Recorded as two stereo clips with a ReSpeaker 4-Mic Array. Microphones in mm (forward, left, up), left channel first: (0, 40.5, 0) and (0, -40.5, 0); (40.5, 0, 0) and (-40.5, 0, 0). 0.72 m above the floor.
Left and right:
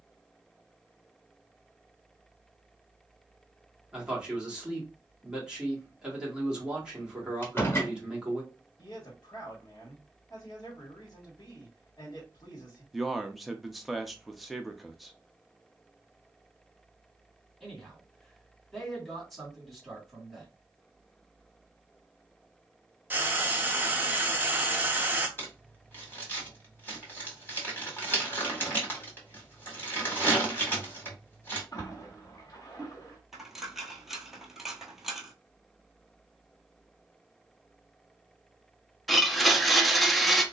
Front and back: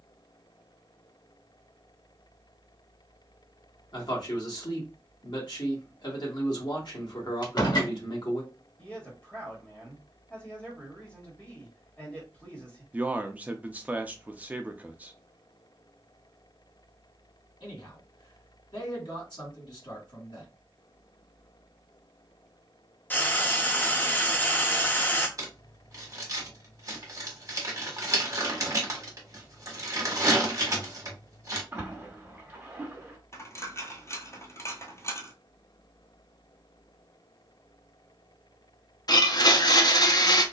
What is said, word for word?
I thought she was asleep, but she evidently was watching for her opportunity to make a way. He is a proud man, as he has every reason to be, and it pleases him. The arms had been slashed with saber cuts. Anyhow, they had got something to start from then.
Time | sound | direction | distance
3.9 | a man speaking | 10° right | 1.7 m
7.4 | a door slam | 25° left | 1.3 m
8.8 | a man speaking | 75° left | 1.4 m
12.9 | a man speaking | 175° right | 0.5 m
17.6 | a man speaking | 5° left | 2.5 m
23.1 | frying | 45° right | 0.7 m
25.4 | crumpling | 145° left | 1.6 m
31.7 | a splash | 115° left | 1.7 m
33.3 | a dropped coin | 5° right | 0.8 m
39.1 | a blender | straight ahead | 0.6 m